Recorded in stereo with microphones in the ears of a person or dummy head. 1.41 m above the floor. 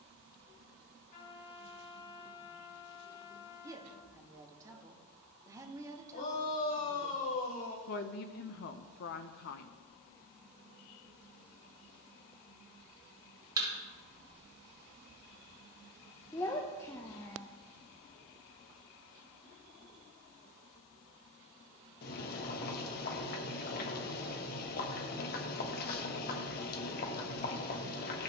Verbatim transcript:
Henrietta Temple. The Henrietta Temple. Oh! So I leave him home, for I'm kind. Lotta.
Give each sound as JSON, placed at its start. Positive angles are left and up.
{"t": 1.1, "sound": "a trumpet", "side_deg": 40, "distance_m": 3.5}
{"t": 3.6, "sound": "a woman speaking", "side_deg": -20, "distance_m": 1.7}
{"t": 6.1, "sound": "a shout", "side_deg": 40, "distance_m": 1.9}
{"t": 7.9, "sound": "a woman speaking", "side_deg": 55, "distance_m": 0.6}
{"t": 13.6, "sound": "a thud", "side_deg": -20, "distance_m": 4.5}
{"t": 16.3, "sound": "a child speaking", "side_deg": 15, "distance_m": 0.9}
{"t": 22.0, "sound": "boiling", "side_deg": 50, "distance_m": 1.3}